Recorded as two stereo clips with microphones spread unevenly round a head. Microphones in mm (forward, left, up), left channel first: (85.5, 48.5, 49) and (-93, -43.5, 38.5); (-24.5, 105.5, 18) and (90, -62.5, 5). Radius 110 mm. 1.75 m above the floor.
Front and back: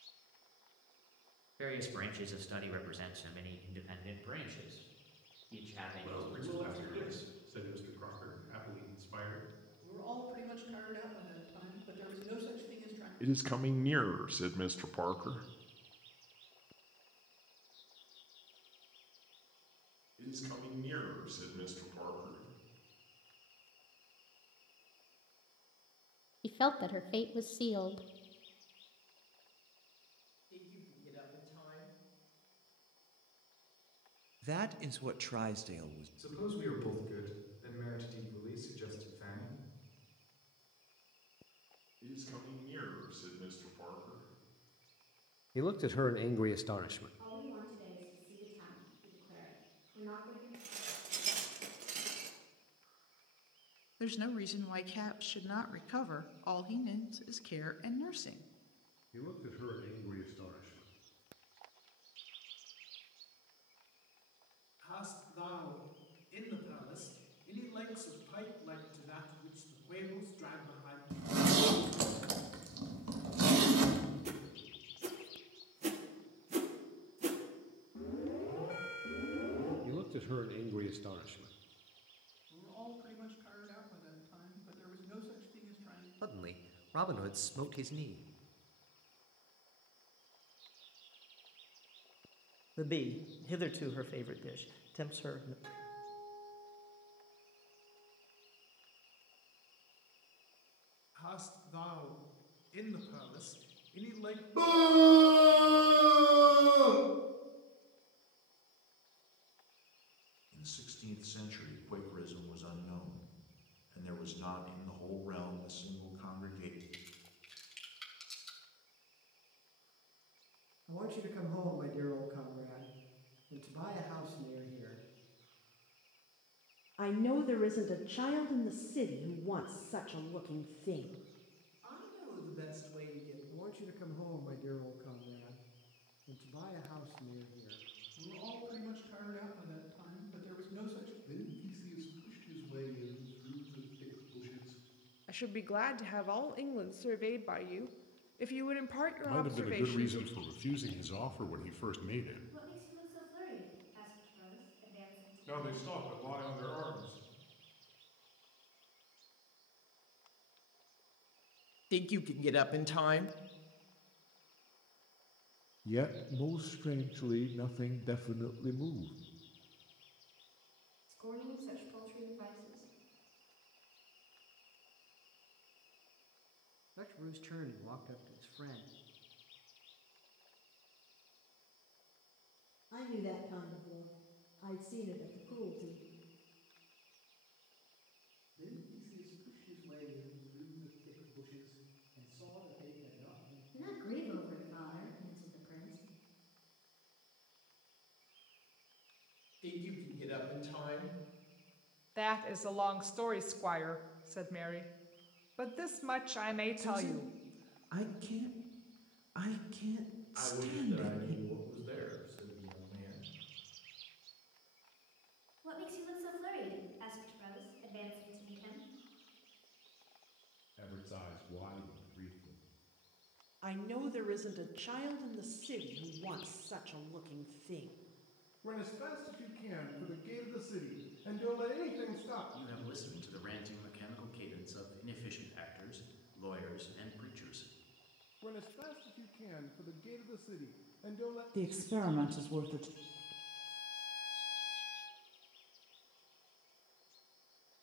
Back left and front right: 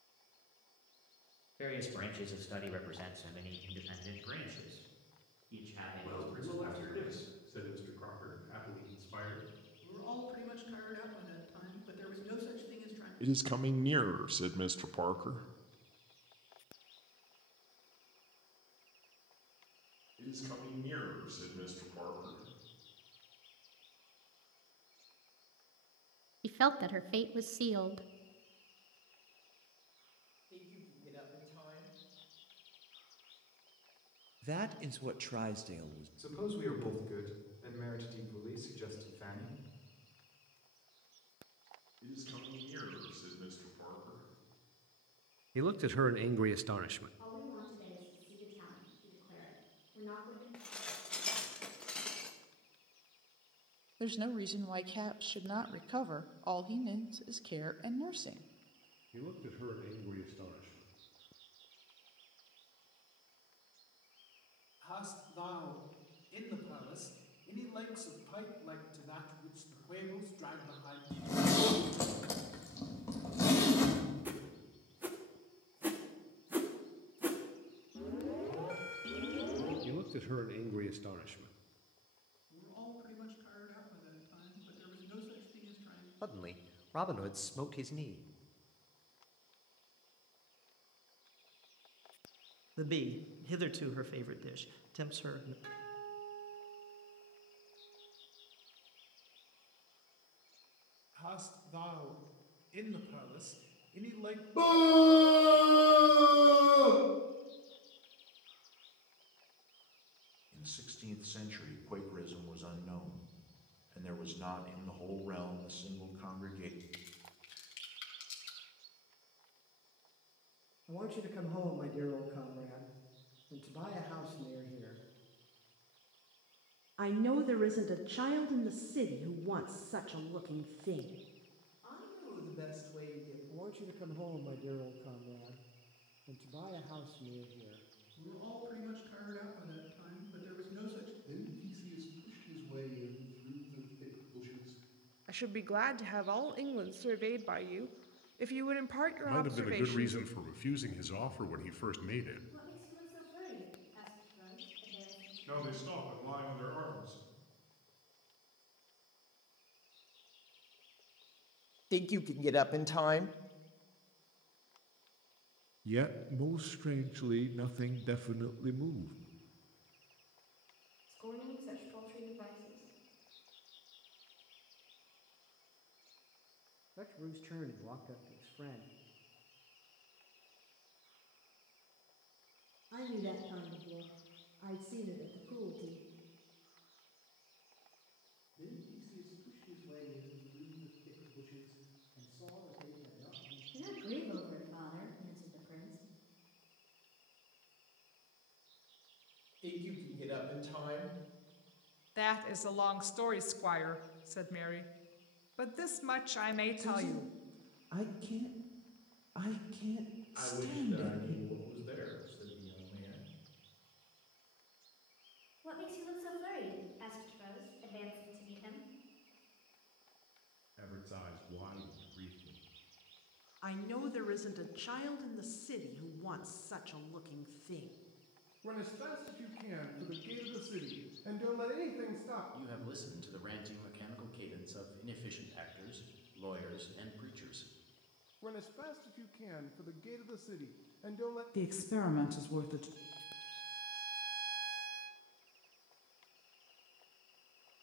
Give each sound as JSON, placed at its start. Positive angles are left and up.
{"t": 1.6, "sound": "a man speaking", "azimuth_deg": 180, "distance_m": 3.0}
{"t": 6.0, "sound": "a man speaking", "azimuth_deg": -165, "distance_m": 6.0}
{"t": 9.8, "sound": "a man speaking", "azimuth_deg": 155, "distance_m": 4.5}
{"t": 13.2, "sound": "a man speaking", "azimuth_deg": -75, "distance_m": 0.6}
{"t": 20.2, "sound": "a man speaking", "azimuth_deg": -130, "distance_m": 6.0}
{"t": 26.4, "sound": "a woman speaking", "azimuth_deg": -40, "distance_m": 0.5}
{"t": 30.5, "sound": "a woman speaking", "azimuth_deg": 20, "distance_m": 7.0}
{"t": 34.4, "sound": "a man speaking", "azimuth_deg": -110, "distance_m": 0.6}
{"t": 36.2, "sound": "a man speaking", "azimuth_deg": 45, "distance_m": 7.0}
{"t": 42.0, "sound": "a man speaking", "azimuth_deg": -85, "distance_m": 3.0}
{"t": 45.5, "sound": "a man speaking", "azimuth_deg": -45, "distance_m": 0.6}
{"t": 47.2, "sound": "a woman speaking", "azimuth_deg": -175, "distance_m": 6.0}
{"t": 50.5, "sound": "dishes clattering", "azimuth_deg": -160, "distance_m": 1.1}
{"t": 54.0, "sound": "a woman speaking", "azimuth_deg": 10, "distance_m": 0.7}
{"t": 59.1, "sound": "a man speaking", "azimuth_deg": -5, "distance_m": 1.5}
{"t": 64.8, "sound": "a man speaking", "azimuth_deg": 55, "distance_m": 5.0}
{"t": 71.1, "sound": "a zipper", "azimuth_deg": -160, "distance_m": 2.0}
{"t": 74.2, "sound": "a whoosh", "azimuth_deg": -135, "distance_m": 1.3}
{"t": 78.0, "sound": "an alarm", "azimuth_deg": 35, "distance_m": 6.0}
{"t": 79.8, "sound": "a man speaking", "azimuth_deg": -95, "distance_m": 0.7}
{"t": 82.5, "sound": "a man speaking", "azimuth_deg": 125, "distance_m": 3.5}
{"t": 86.2, "sound": "a man speaking", "azimuth_deg": -150, "distance_m": 0.7}
{"t": 92.8, "sound": "a man speaking", "azimuth_deg": -50, "distance_m": 0.9}
{"t": 95.6, "sound": "a guitar", "azimuth_deg": -90, "distance_m": 4.0}
{"t": 101.2, "sound": "a man speaking", "azimuth_deg": -5, "distance_m": 2.0}
{"t": 104.5, "sound": "a scream", "azimuth_deg": -170, "distance_m": 3.0}
{"t": 110.5, "sound": "a man speaking", "azimuth_deg": 25, "distance_m": 3.0}
{"t": 116.8, "sound": "a crack", "azimuth_deg": 115, "distance_m": 3.0}
{"t": 120.9, "sound": "a man speaking", "azimuth_deg": -145, "distance_m": 2.0}
{"t": 127.0, "sound": "a woman speaking", "azimuth_deg": -25, "distance_m": 0.9}
{"t": 131.8, "sound": "a woman speaking", "azimuth_deg": -165, "distance_m": 6.0}
{"t": 133.5, "sound": "a man speaking", "azimuth_deg": 5, "distance_m": 1.0}
{"t": 138.2, "sound": "a man speaking", "azimuth_deg": -95, "distance_m": 6.0}
{"t": 141.2, "sound": "a man speaking", "azimuth_deg": 0, "distance_m": 8.5}
{"t": 145.3, "sound": "a woman speaking", "azimuth_deg": -20, "distance_m": 0.6}
{"t": 149.2, "sound": "a man speaking", "azimuth_deg": 85, "distance_m": 1.0}
{"t": 152.5, "sound": "a woman speaking", "azimuth_deg": -160, "distance_m": 5.0}
{"t": 155.5, "sound": "a man speaking", "azimuth_deg": -50, "distance_m": 4.5}
{"t": 161.9, "sound": "a woman speaking", "azimuth_deg": 50, "distance_m": 0.6}
{"t": 165.8, "sound": "a man speaking", "azimuth_deg": -40, "distance_m": 0.6}
{"t": 171.1, "sound": "a woman speaking", "azimuth_deg": -150, "distance_m": 6.5}
{"t": 177.0, "sound": "a man speaking", "azimuth_deg": -135, "distance_m": 0.9}
{"t": 182.9, "sound": "a woman speaking", "azimuth_deg": -20, "distance_m": 2.0}
{"t": 188.6, "sound": "a man speaking", "azimuth_deg": -175, "distance_m": 4.0}
{"t": 193.7, "sound": "a woman speaking", "azimuth_deg": 0, "distance_m": 3.0}
{"t": 199.6, "sound": "a woman speaking", "azimuth_deg": 10, "distance_m": 7.0}
{"t": 202.2, "sound": "a woman speaking", "azimuth_deg": 120, "distance_m": 0.9}
{"t": 206.8, "sound": "a woman speaking", "azimuth_deg": -125, "distance_m": 2.0}
{"t": 210.3, "sound": "a man speaking", "azimuth_deg": 180, "distance_m": 7.5}
{"t": 215.6, "sound": "a woman speaking", "azimuth_deg": -150, "distance_m": 6.5}
{"t": 220.8, "sound": "a man speaking", "azimuth_deg": -25, "distance_m": 1.5}
{"t": 223.6, "sound": "a woman speaking", "azimuth_deg": 150, "distance_m": 1.5}
{"t": 228.6, "sound": "a man speaking", "azimuth_deg": -15, "distance_m": 1.7}
{"t": 232.5, "sound": "a man speaking", "azimuth_deg": 10, "distance_m": 3.0}
{"t": 238.4, "sound": "a man speaking", "azimuth_deg": 70, "distance_m": 0.8}
{"t": 241.5, "sound": "a woman speaking", "azimuth_deg": 145, "distance_m": 0.8}
{"t": 243.0, "sound": "a violin", "azimuth_deg": -15, "distance_m": 0.8}